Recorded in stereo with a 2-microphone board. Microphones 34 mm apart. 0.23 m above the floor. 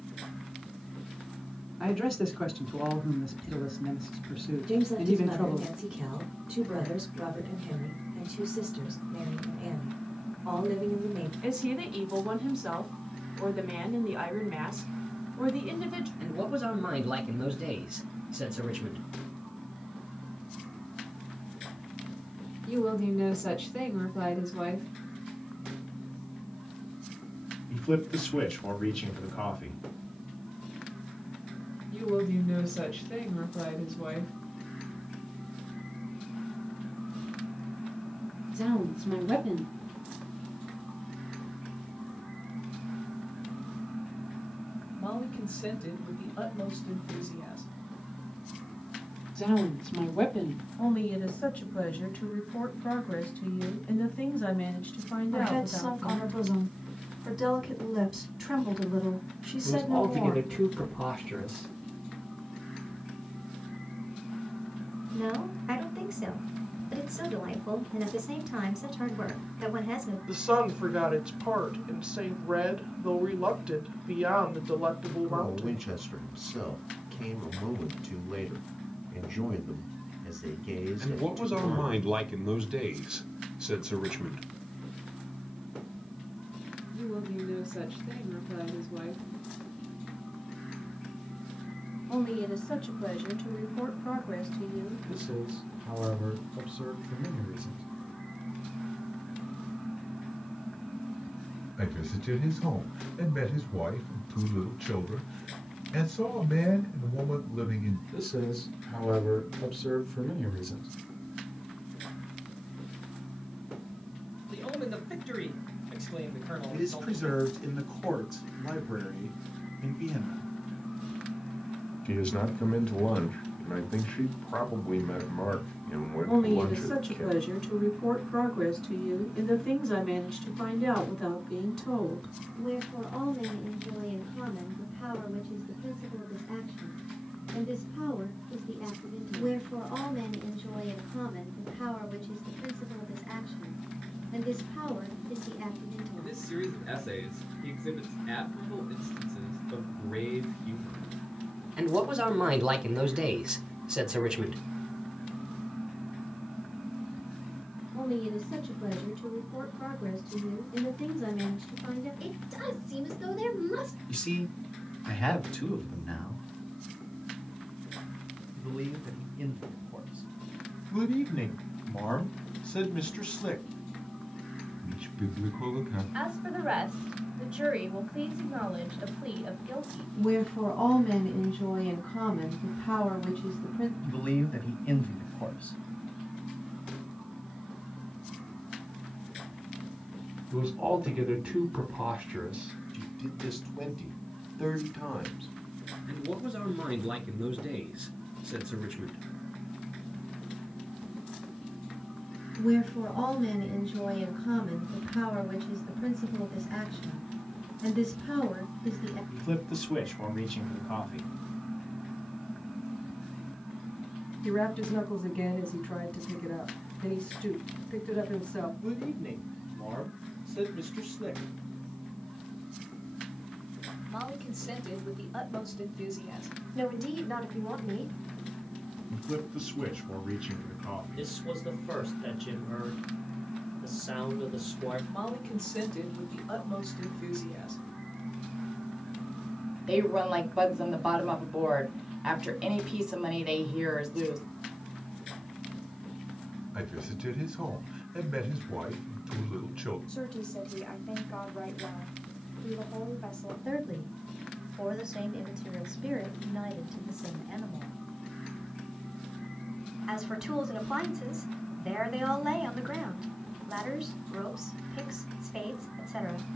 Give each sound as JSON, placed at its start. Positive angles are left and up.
{"t": 1.8, "sound": "a man speaking", "side_deg": 0, "distance_m": 2.0}
{"t": 4.7, "sound": "a woman speaking", "side_deg": -10, "distance_m": 1.9}
{"t": 11.4, "sound": "a woman speaking", "side_deg": -15, "distance_m": 2.5}
{"t": 16.2, "sound": "a man speaking", "side_deg": -20, "distance_m": 2.5}
{"t": 22.7, "sound": "a woman speaking", "side_deg": 0, "distance_m": 2.5}
{"t": 27.7, "sound": "a man speaking", "side_deg": 10, "distance_m": 1.5}
{"t": 31.9, "sound": "a woman speaking", "side_deg": 0, "distance_m": 3.5}
{"t": 38.5, "sound": "a woman speaking", "side_deg": -15, "distance_m": 3.5}
{"t": 45.0, "sound": "a woman speaking", "side_deg": 30, "distance_m": 1.7}
{"t": 49.4, "sound": "a woman speaking", "side_deg": 20, "distance_m": 1.3}
{"t": 50.8, "sound": "a woman speaking", "side_deg": 40, "distance_m": 1.4}
{"t": 55.3, "sound": "a woman speaking", "side_deg": -5, "distance_m": 2.5}
{"t": 59.6, "sound": "a man speaking", "side_deg": 0, "distance_m": 3.0}
{"t": 65.1, "sound": "a woman speaking", "side_deg": -10, "distance_m": 1.9}
{"t": 70.3, "sound": "a woman speaking", "side_deg": -25, "distance_m": 1.1}
{"t": 75.2, "sound": "a man speaking", "side_deg": -5, "distance_m": 1.6}
{"t": 81.0, "sound": "a man speaking", "side_deg": -25, "distance_m": 1.1}
{"t": 86.9, "sound": "a woman speaking", "side_deg": -20, "distance_m": 2.5}
{"t": 92.1, "sound": "a woman speaking", "side_deg": 25, "distance_m": 1.4}
{"t": 95.1, "sound": "a man speaking", "side_deg": -20, "distance_m": 1.0}
{"t": 101.8, "sound": "a man speaking", "side_deg": 10, "distance_m": 3.5}
{"t": 108.1, "sound": "a man speaking", "side_deg": 5, "distance_m": 3.5}
{"t": 114.5, "sound": "a man speaking", "side_deg": -5, "distance_m": 1.2}
{"t": 116.7, "sound": "a man speaking", "side_deg": 0, "distance_m": 1.6}
{"t": 122.0, "sound": "a man speaking", "side_deg": 30, "distance_m": 1.0}
{"t": 126.3, "sound": "a woman speaking", "side_deg": 10, "distance_m": 2.5}
{"t": 132.6, "sound": "a woman speaking", "side_deg": 0, "distance_m": 2.5}
{"t": 139.3, "sound": "a woman speaking", "side_deg": 5, "distance_m": 3.0}
{"t": 146.2, "sound": "a man speaking", "side_deg": 10, "distance_m": 3.5}
{"t": 151.8, "sound": "a man speaking", "side_deg": -25, "distance_m": 1.1}
{"t": 157.9, "sound": "a woman speaking", "side_deg": 0, "distance_m": 2.5}
{"t": 162.2, "sound": "a woman speaking", "side_deg": -5, "distance_m": 3.5}
{"t": 164.1, "sound": "a man speaking", "side_deg": 20, "distance_m": 1.5}
{"t": 168.6, "sound": "a man speaking", "side_deg": -30, "distance_m": 1.4}
{"t": 170.9, "sound": "a man speaking", "side_deg": 30, "distance_m": 1.1}
{"t": 174.8, "sound": "a man speaking", "side_deg": -35, "distance_m": 1.2}
{"t": 176.1, "sound": "a woman speaking", "side_deg": -30, "distance_m": 1.2}
{"t": 180.2, "sound": "a woman speaking", "side_deg": 20, "distance_m": 1.3}
{"t": 184.0, "sound": "a man speaking", "side_deg": 40, "distance_m": 1.6}
{"t": 190.5, "sound": "a man speaking", "side_deg": -20, "distance_m": 1.2}
{"t": 192.9, "sound": "a man speaking", "side_deg": 0, "distance_m": 1.5}
{"t": 196.1, "sound": "a man speaking", "side_deg": -25, "distance_m": 2.5}
{"t": 202.6, "sound": "a woman speaking", "side_deg": 10, "distance_m": 3.5}
{"t": 209.3, "sound": "a man speaking", "side_deg": 10, "distance_m": 1.2}
{"t": 214.4, "sound": "a woman speaking", "side_deg": 30, "distance_m": 2.0}
{"t": 218.8, "sound": "a man speaking", "side_deg": -10, "distance_m": 3.0}
{"t": 224.1, "sound": "a woman speaking", "side_deg": 5, "distance_m": 1.6}
{"t": 226.8, "sound": "a woman speaking", "side_deg": -5, "distance_m": 1.3}
{"t": 229.1, "sound": "a man speaking", "side_deg": -20, "distance_m": 2.5}
{"t": 231.2, "sound": "a man speaking", "side_deg": 0, "distance_m": 3.5}
{"t": 235.1, "sound": "a woman speaking", "side_deg": 15, "distance_m": 2.5}
{"t": 239.9, "sound": "a woman speaking", "side_deg": -15, "distance_m": 1.5}
{"t": 246.7, "sound": "a man speaking", "side_deg": -25, "distance_m": 1.1}
{"t": 250.1, "sound": "a woman speaking", "side_deg": 20, "distance_m": 1.4}
{"t": 253.7, "sound": "a woman speaking", "side_deg": -20, "distance_m": 1.4}
{"t": 260.1, "sound": "a woman speaking", "side_deg": -15, "distance_m": 1.7}